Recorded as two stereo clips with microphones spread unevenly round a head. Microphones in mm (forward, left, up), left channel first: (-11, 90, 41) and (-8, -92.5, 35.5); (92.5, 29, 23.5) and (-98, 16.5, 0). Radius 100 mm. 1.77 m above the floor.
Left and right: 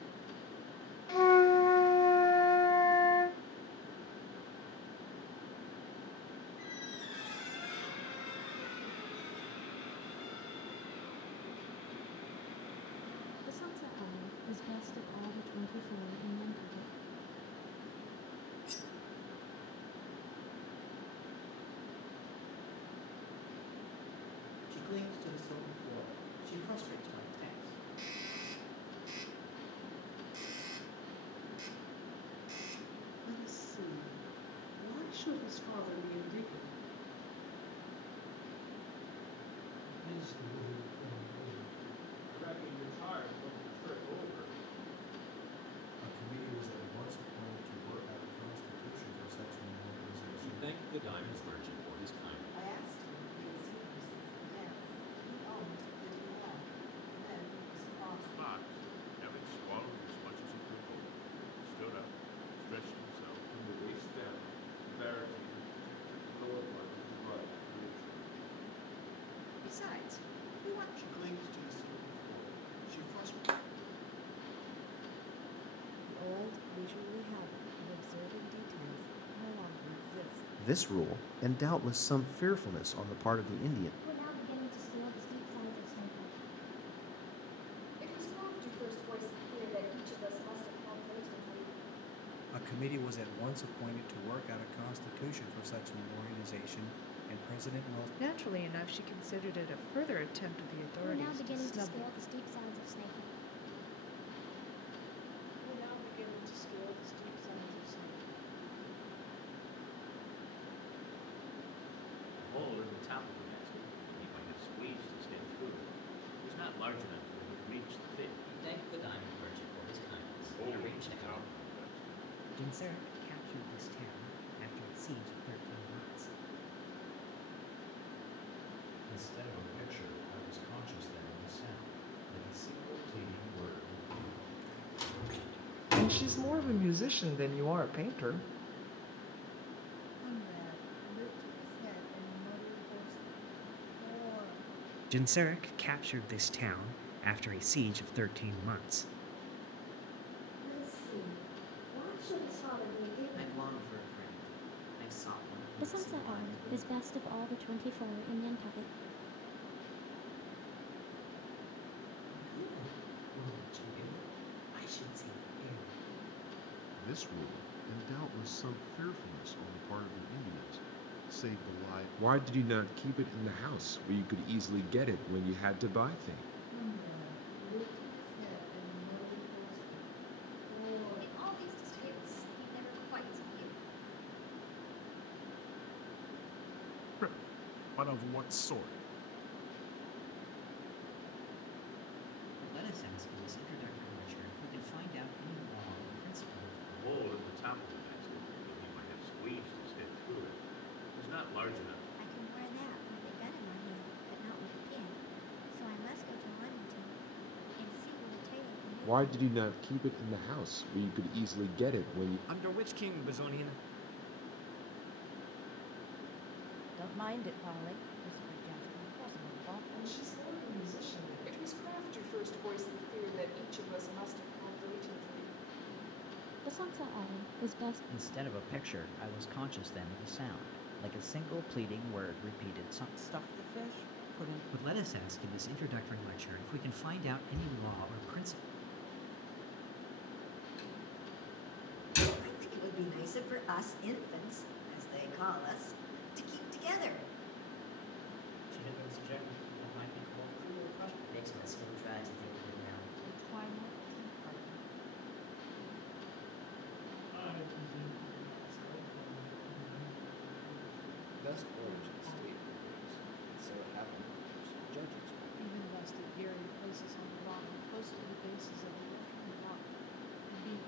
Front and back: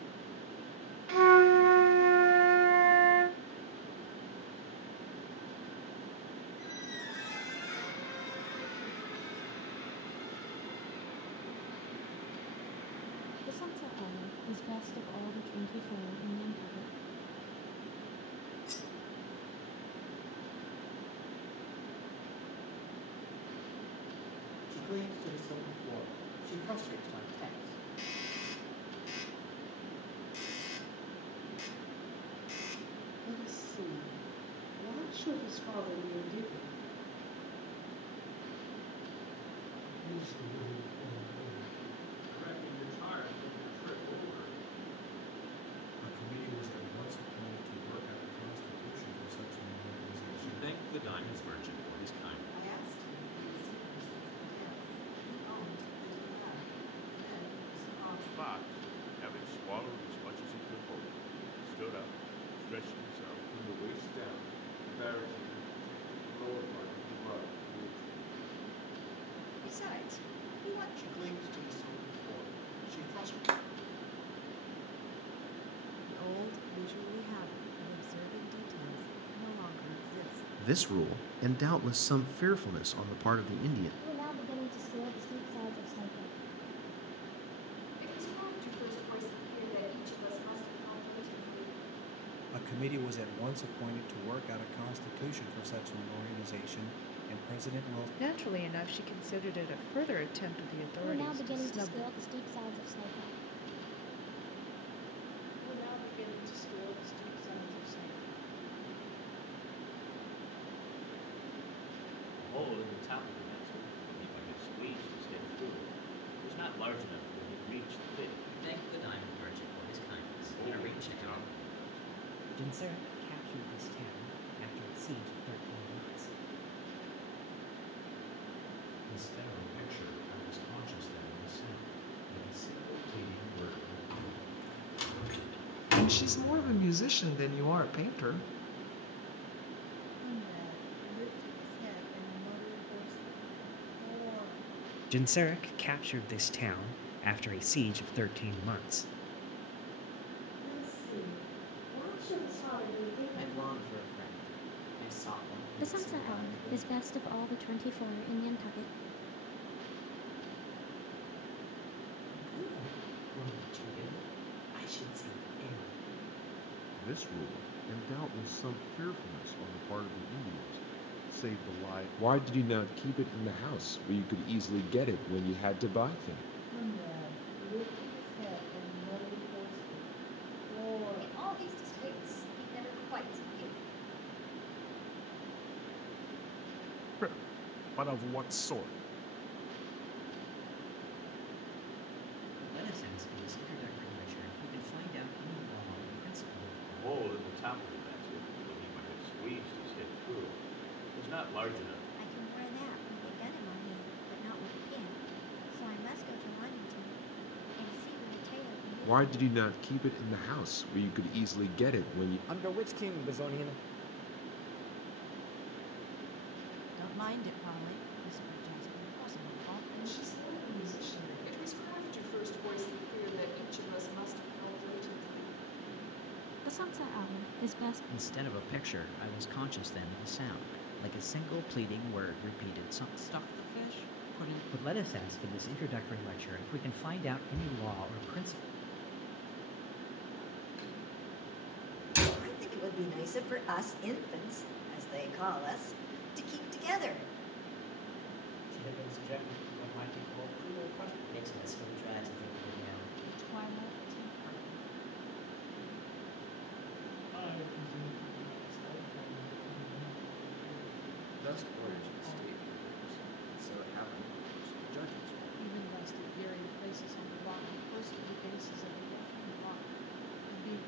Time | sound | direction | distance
1.1 | a flute | 160° left | 0.5 m
6.6 | a squeak | 75° left | 4.5 m
13.5 | a woman speaking | 60° left | 1.2 m
18.7 | cutlery clinking | 75° left | 3 m
24.7 | a man speaking | 75° left | 3.5 m
28.0 | a doorbell | 20° right | 3 m
33.2 | a woman speaking | 115° left | 5 m
39.8 | a man speaking | 50° left | 8.5 m
42.3 | a man speaking | 20° left | 6.5 m
46.0 | a man speaking | 30° left | 8 m
50.4 | a man speaking | 25° right | 3 m
52.5 | a woman speaking | 20° left | 9.5 m
58.4 | a man speaking | 90° left | 1.5 m
63.5 | a man speaking | 75° left | 3.5 m
69.6 | a woman speaking | 55° left | 2.5 m
71.0 | a man speaking | 95° left | 5 m
73.4 | a clap | 130° right | 0.6 m
76.1 | a woman speaking | 140° right | 0.9 m
80.6 | a man speaking | 165° left | 0.8 m
84.0 | a woman speaking | 110° left | 2 m
88.0 | a woman speaking | 5° right | 7.5 m
92.5 | a man speaking | 130° left | 1.3 m
98.2 | a woman speaking | 50° left | 1.1 m
101.0 | a woman speaking | 115° left | 0.6 m
105.6 | a woman speaking | 50° left | 4.5 m
112.4 | a man speaking | 60° left | 3 m
118.5 | a man speaking | 25° left | 6 m
120.4 | a man speaking | 5° left | 5 m
122.6 | a man speaking | 125° left | 1.2 m
129.1 | a man speaking | 35° left | 6.5 m
134.1 | a door slam | 20° left | 4.5 m
136.0 | a woman speaking | 5° right | 1.4 m
140.2 | a woman speaking | 140° left | 2.5 m
145.1 | a man speaking | 50° right | 0.6 m
150.7 | a woman speaking | 45° left | 5.5 m
153.3 | a man speaking | 65° left | 4 m
155.8 | a woman speaking | 30° right | 0.7 m
162.3 | a woman speaking | 95° left | 6.5 m
167.0 | a man speaking | 80° left | 0.7 m
172.2 | a man speaking | 60° right | 0.6 m
176.7 | a woman speaking | 105° left | 9 m
181.2 | a woman speaking | 90° left | 6.5 m
187.2 | a man speaking | 90° left | 0.5 m
192.6 | a man speaking | 140° left | 2.5 m
196.9 | a man speaking | 100° left | 5.5 m
202.2 | a woman speaking | 45° left | 1.3 m
209.0 | a man speaking | 20° right | 0.7 m
212.5 | a man speaking | 100° right | 0.8 m
217.0 | a woman speaking | 170° right | 1.1 m
219.9 | a woman speaking | 30° left | 8 m
221.4 | a woman speaking | straight ahead | 5.5 m
226.7 | a woman speaking | 155° right | 0.6 m
228.1 | a man speaking | 5° right | 0.6 m
233.2 | a woman speaking | 15° right | 1.2 m
234.7 | a man speaking | 80° right | 1.0 m
237.6 | a door slam | 105° left | 9.5 m
242.4 | a woman speaking | 90° left | 4 m
248.7 | a man speaking | 80° left | 7 m
251.2 | a man speaking | 55° left | 7.5 m
253.2 | a woman speaking | 10° right | 1.7 m
257.3 | a woman speaking | 65° left | 10 m
261.4 | a man speaking | 140° right | 2.0 m
265.6 | a woman speaking | 45° left | 2.5 m